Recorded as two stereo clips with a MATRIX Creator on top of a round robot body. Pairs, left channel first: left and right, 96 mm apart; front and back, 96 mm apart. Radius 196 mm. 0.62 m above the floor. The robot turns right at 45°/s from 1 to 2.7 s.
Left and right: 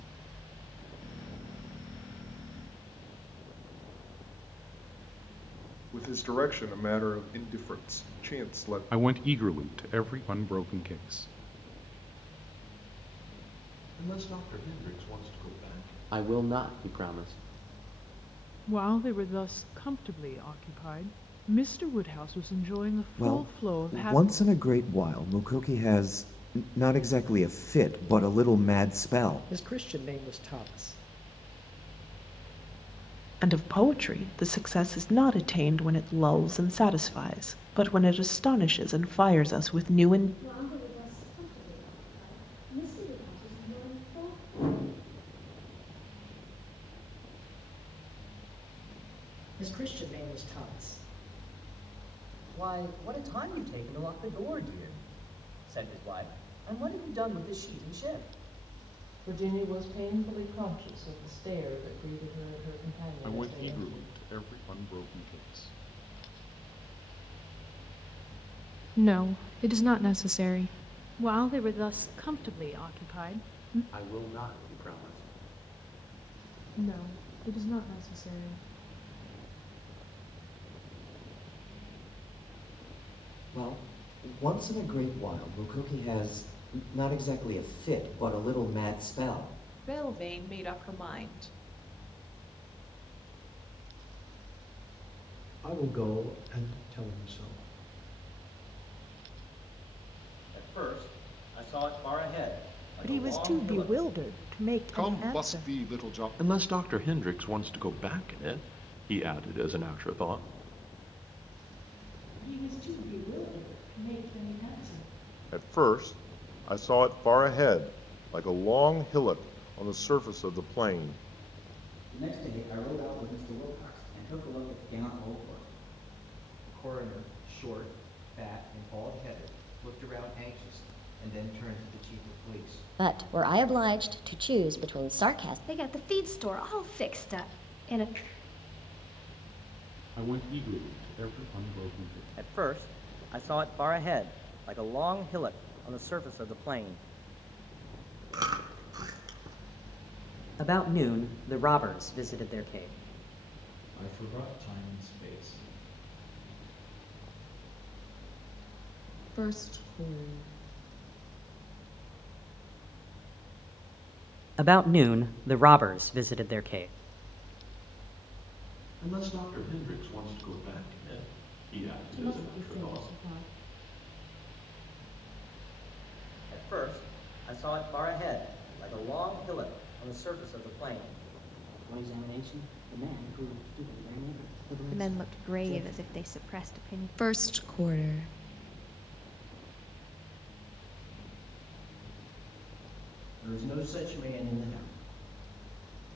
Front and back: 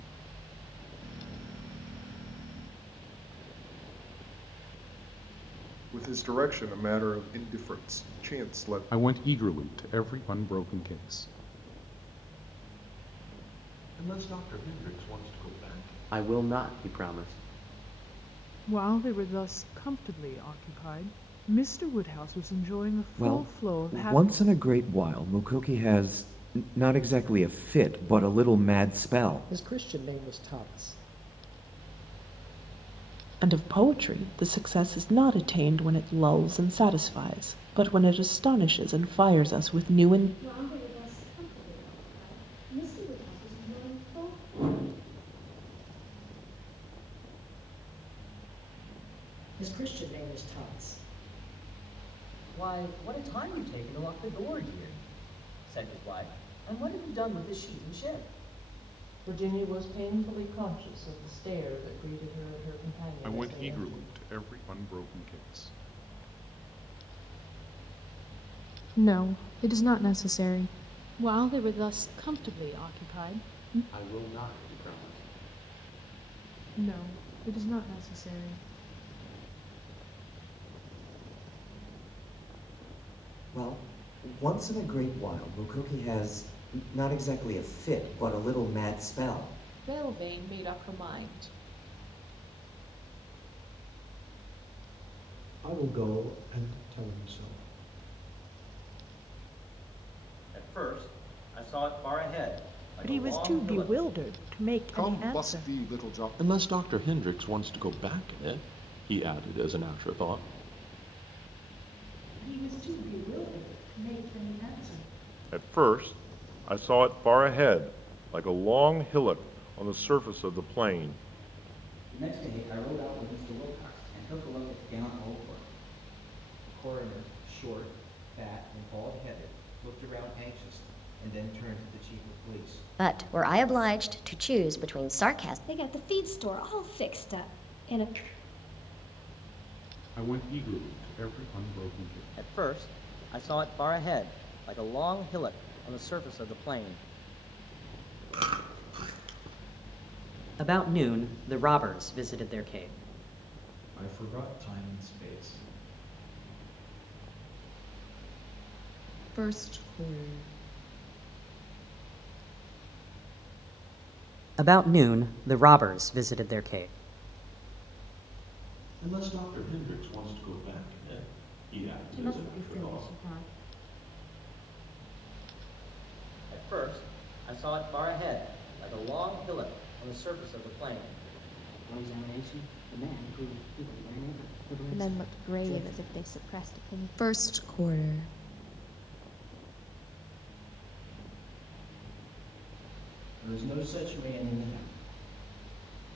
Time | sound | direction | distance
5.9 | a man speaking | 140° left | 1.2 m
8.9 | a man speaking | 15° right | 0.7 m
14.0 | a man speaking | 70° left | 4.5 m
16.1 | a man speaking | 115° right | 0.9 m
18.7 | a woman speaking | 30° left | 0.5 m
23.2 | a man speaking | 120° left | 0.8 m
29.5 | a man speaking | 170° right | 0.8 m
33.4 | a woman speaking | 170° left | 0.8 m
40.4 | a woman speaking | 120° left | 4.5 m
44.5 | a whoosh | 140° left | 6 m
49.6 | a man speaking | 170° right | 6.5 m
52.5 | a man speaking | 40° right | 3 m
59.3 | a woman speaking | 145° right | 4.5 m
63.2 | a man speaking | 95° left | 1.1 m
69.0 | a woman speaking | 10° right | 0.9 m
71.2 | a woman speaking | 160° right | 0.7 m
73.9 | a man speaking | 30° left | 3.5 m
76.8 | a woman speaking | 90° left | 1.3 m
83.5 | a man speaking | 60° left | 3.5 m
89.9 | a woman speaking | 170° left | 1.4 m
95.6 | a man speaking | 175° left | 2 m
100.5 | a man speaking | 80° left | 4.5 m
103.0 | a woman speaking | 125° right | 0.8 m
104.9 | a man speaking | 5° right | 1.2 m
106.4 | a man speaking | 165° right | 0.9 m
112.4 | a woman speaking | 120° left | 7 m
115.5 | a man speaking | 115° left | 0.7 m
122.1 | a man speaking | 120° left | 6.5 m
126.7 | a man speaking | 165° left | 8 m
133.0 | a woman speaking | 95° right | 1.0 m
135.7 | a woman speaking | 10° left | 1.4 m
138.2 | a finger snap | 150° left | 8.5 m
140.2 | a man speaking | 65° right | 1.9 m
142.4 | a man speaking | 30° right | 0.6 m
148.3 | chewing | 145° right | 0.6 m
150.6 | a man speaking | 100° left | 1.1 m
154.0 | a man speaking | 115° left | 8 m
159.3 | a woman speaking | 95° left | 1.3 m
164.6 | a man speaking | 150° right | 0.6 m
169.0 | a man speaking | 165° left | 9.5 m
172.1 | a woman speaking | 80° right | 4 m
176.5 | a man speaking | 145° left | 3 m
181.9 | a man speaking | 55° right | 2.5 m
184.9 | a woman speaking | 10° right | 0.7 m
187.2 | a woman speaking | 10° left | 0.8 m
193.4 | a man speaking | 155° left | 7 m